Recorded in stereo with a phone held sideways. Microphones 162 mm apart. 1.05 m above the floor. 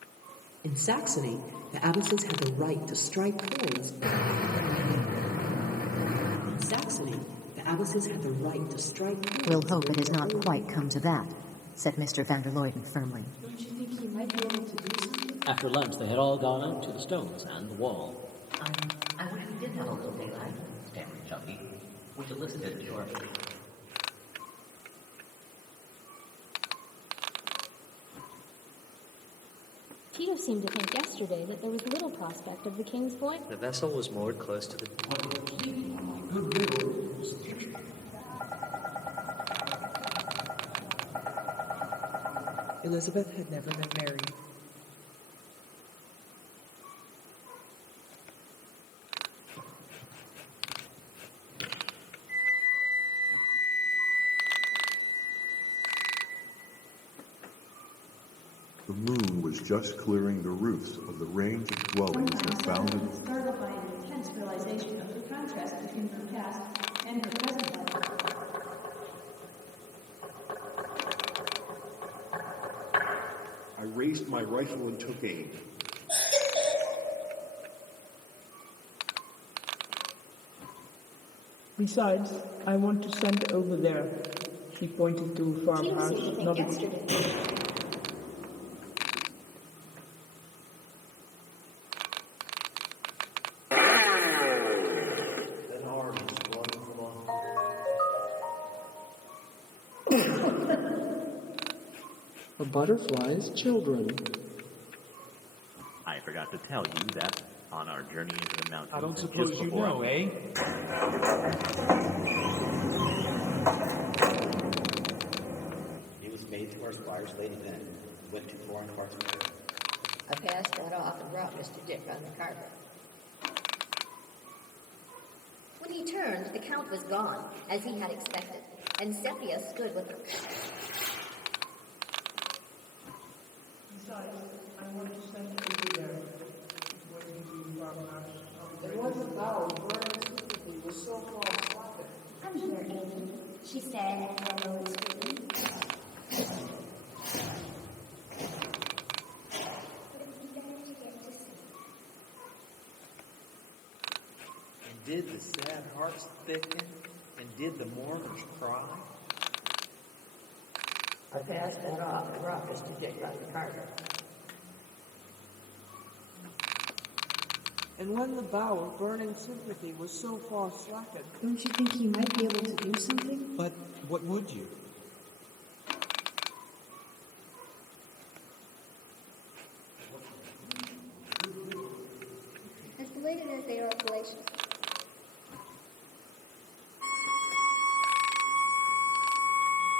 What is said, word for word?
In Saxony, the abbesses had the right to strike coins. In Saxony, the abbesses had the right to strike coins. We'll hope it has not quite come to that, said Mister van der Luyden firmly. Don't you think he might be able to do something? After lunch, they had all gone out to the stones and the wall. Um, I wish we did have a little daylight, stammered Chunky. We should listen to the shore. Tito seemed to think yesterday that there was little prospect of the King's Point. The vessel was moored close to the... Elizabeth had never been married. The moon was just clearing the roofs of the range of dwellings that founded... startled by an intense realization of the contrast between her past and her present life. I raised my rifle and took aim. Besides, I want to send over there. She pointed to a farmhouse, not a... A butterfly's children. I forgot to tell you that on our journey into the mountains. I don't suppose you know, eh? He was made to our squire's lady then. Went to foreign parts of Europe. I passed that off and brought Mister Dick on the carpet. When he turned, the Count was gone, as he had expected, and Sepia stood with her. I want to send you there. It wasn't loud. Brian's sympathy was so far spotted. I'm here, Amy, she said after a moment's scrutiny. And did the sad hearts thicken? And did the mourners cry? I passed that off and brought Mister Dick on the carpet. And when the bow of burning sympathy was so far slackened... Don't you think he might be able to do something? But what would you? As belated as they are fallacious.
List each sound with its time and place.
0.6 s a woman speaking: 65° right (ahead or behind), 1.1 m
4.0 s a drill: 75° left (ahead or behind), 4 m
6.5 s a woman speaking: 80° left, 2.5 m
9.5 s a woman speaking: 20° left (ahead or behind), 0.5 m
13.4 s a woman speaking: centre (ahead or behind), 3 m
15.5 s a man speaking: 35° left (ahead or behind), 1.0 m
18.6 s a man speaking: 5° left (ahead or behind), 5 m
23.1 s crushing: 10° right (ahead or behind), 9.5 m
30.1 s a woman speaking: 35° left (ahead or behind), 0.7 m
33.5 s a man speaking: centre (ahead or behind), 1.0 m
35.0 s a man speaking: 35° left (ahead or behind), 6.5 m
37.7 s tapping: 15° left (ahead or behind), 2.5 m
42.8 s a woman speaking: 65° left (ahead or behind), 0.7 m
49.6 s a crack: 25° right (ahead or behind), 6 m
52.3 s a flute: 60° left (ahead or behind), 7.5 m
58.9 s a man speaking: 20° left (ahead or behind), 0.7 m
62.1 s a woman speaking: 20° right (ahead or behind), 8.5 m
67.9 s knocking: 40° left (ahead or behind), 5.5 m
73.8 s a man speaking: 60° right (ahead or behind), 1.2 m
76.1 s a baby crying: 30° right (ahead or behind), 5 m
81.8 s a woman speaking: 35° left (ahead or behind), 0.8 m
85.8 s a woman speaking: 50° left (ahead or behind), 3.5 m
87.1 s a gunshot: 45° left (ahead or behind), 3 m
93.7 s a blender: 15° right (ahead or behind), 1.2 m
95.7 s a man speaking: 55° left (ahead or behind), 4 m
97.3 s a ringtone: 25° left (ahead or behind), 2.5 m
100.1 s a giggle: 60° left (ahead or behind), 3.5 m
102.6 s a woman speaking: 30° left (ahead or behind), 1.0 m
106.1 s a man speaking: 15° right (ahead or behind), 0.8 m
108.9 s a man speaking: 35° right (ahead or behind), 0.8 m
110.5 s a sliding door: 15° right (ahead or behind), 1.1 m
116.2 s a man speaking: 50° left (ahead or behind), 3.5 m
120.3 s a woman speaking: 60° right (ahead or behind), 1.3 m
125.8 s a woman speaking: 55° right (ahead or behind), 1.5 m
130.2 s tearing paper: 65° left (ahead or behind), 8 m
133.9 s a woman speaking: 5° right (ahead or behind), 5.5 m
138.8 s a woman speaking: 30° right (ahead or behind), 5 m
142.4 s a woman speaking: centre (ahead or behind), 5.5 m
145.5 s footsteps: 55° left (ahead or behind), 5.5 m; by 149.7 s 45° left (ahead or behind), 10 m
150.1 s a woman speaking: 75° left (ahead or behind), 5 m
154.8 s a man speaking: 60° left (ahead or behind), 1.3 m
161.3 s a woman speaking: 15° left (ahead or behind), 4 m
168.0 s a woman speaking: 40° right (ahead or behind), 0.7 m
171.4 s a woman speaking: 55° right (ahead or behind), 1.7 m
173.6 s a man speaking: 40° left (ahead or behind), 0.7 m
180.0 s a man speaking: 40° left (ahead or behind), 6 m
183.0 s a woman speaking: 60° left (ahead or behind), 1.3 m
187.0 s a violin: 10° right (ahead or behind), 3 m